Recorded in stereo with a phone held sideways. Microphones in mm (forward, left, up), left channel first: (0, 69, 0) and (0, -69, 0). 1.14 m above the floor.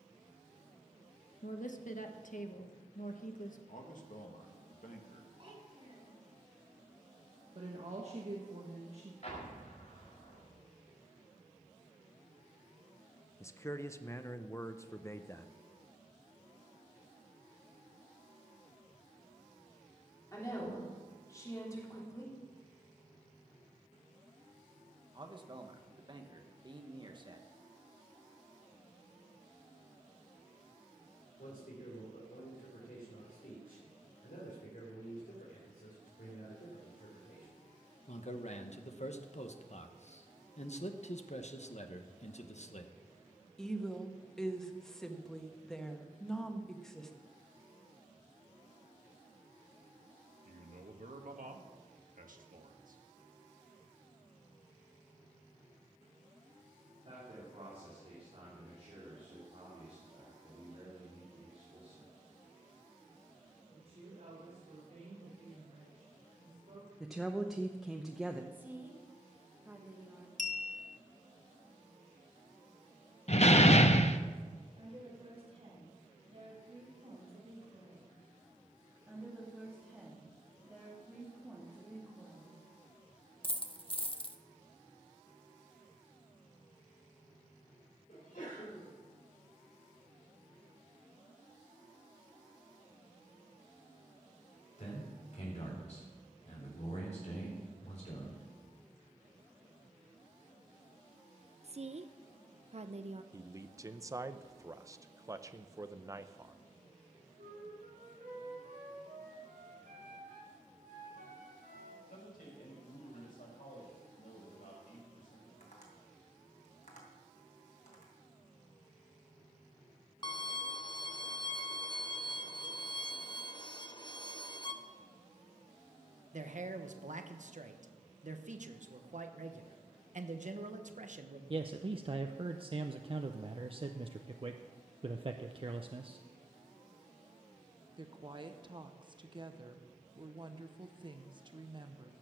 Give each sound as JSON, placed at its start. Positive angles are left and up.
{"t": 1.4, "sound": "a woman speaking", "side_deg": 70, "distance_m": 1.0}
{"t": 3.7, "sound": "a man speaking", "side_deg": 70, "distance_m": 1.5}
{"t": 5.4, "sound": "a child speaking", "side_deg": -40, "distance_m": 6.0}
{"t": 7.5, "sound": "a woman speaking", "side_deg": -50, "distance_m": 1.3}
{"t": 9.2, "sound": "an explosion", "side_deg": 55, "distance_m": 4.0}
{"t": 13.4, "sound": "a man speaking", "side_deg": 20, "distance_m": 0.5}
{"t": 20.3, "sound": "a woman speaking", "side_deg": 25, "distance_m": 3.5}
{"t": 25.1, "sound": "a man speaking", "side_deg": -35, "distance_m": 1.2}
{"t": 31.4, "sound": "a man speaking", "side_deg": 85, "distance_m": 3.0}
{"t": 38.1, "sound": "a man speaking", "side_deg": 55, "distance_m": 0.9}
{"t": 43.6, "sound": "a woman speaking", "side_deg": 5, "distance_m": 1.2}
{"t": 50.5, "sound": "a man speaking", "side_deg": -75, "distance_m": 1.5}
{"t": 57.0, "sound": "a man speaking", "side_deg": -50, "distance_m": 3.5}
{"t": 63.7, "sound": "a woman speaking", "side_deg": -60, "distance_m": 3.0}
{"t": 67.0, "sound": "a woman speaking", "side_deg": 0, "distance_m": 0.8}
{"t": 68.5, "sound": "a woman speaking", "side_deg": -15, "distance_m": 1.6}
{"t": 70.4, "sound": "a clink", "side_deg": 65, "distance_m": 0.6}
{"t": 73.3, "sound": "a door slam", "side_deg": 50, "distance_m": 0.7}
{"t": 74.8, "sound": "a woman speaking", "side_deg": -45, "distance_m": 6.0}
{"t": 79.1, "sound": "a woman speaking", "side_deg": -10, "distance_m": 2.5}
{"t": 83.4, "sound": "a dropped coin", "side_deg": 40, "distance_m": 0.7}
{"t": 88.1, "sound": "a sneeze", "side_deg": 80, "distance_m": 4.0}
{"t": 94.8, "sound": "a man speaking", "side_deg": 55, "distance_m": 4.0}
{"t": 101.6, "sound": "a woman speaking", "side_deg": -50, "distance_m": 0.6}
{"t": 103.3, "sound": "a man speaking", "side_deg": -25, "distance_m": 0.6}
{"t": 107.4, "sound": "a flute", "side_deg": -80, "distance_m": 4.5}
{"t": 112.1, "sound": "a man speaking", "side_deg": 85, "distance_m": 6.0}
{"t": 115.6, "sound": "tapping", "side_deg": 65, "distance_m": 3.0}
{"t": 120.2, "sound": "a violin", "side_deg": 35, "distance_m": 0.8}
{"t": 126.3, "sound": "a man speaking", "side_deg": -65, "distance_m": 0.9}
{"t": 131.5, "sound": "a man speaking", "side_deg": -40, "distance_m": 0.5}
{"t": 138.0, "sound": "a woman speaking", "side_deg": -35, "distance_m": 0.7}